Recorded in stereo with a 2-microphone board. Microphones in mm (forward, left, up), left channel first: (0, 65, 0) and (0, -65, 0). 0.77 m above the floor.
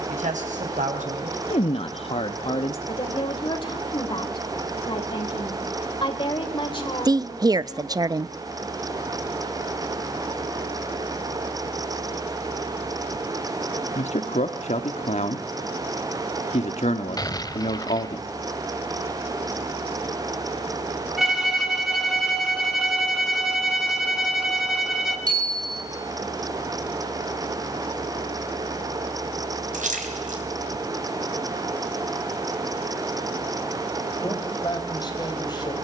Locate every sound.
0.1 s a man speaking: 75° right (ahead or behind), 4.5 m
1.5 s a man speaking: 50° left (ahead or behind), 0.7 m
2.9 s a woman speaking: 40° left (ahead or behind), 2.5 m
7.0 s a woman speaking: 30° right (ahead or behind), 0.5 m
13.9 s a man speaking: 60° left (ahead or behind), 1.6 m
17.2 s an explosion: 30° left (ahead or behind), 0.6 m
21.2 s a violin: 5° right (ahead or behind), 3 m
25.3 s a bicycle bell: 30° right (ahead or behind), 7 m
29.7 s a splash: 80° right, 4 m
34.2 s a man speaking: 35° left (ahead or behind), 4 m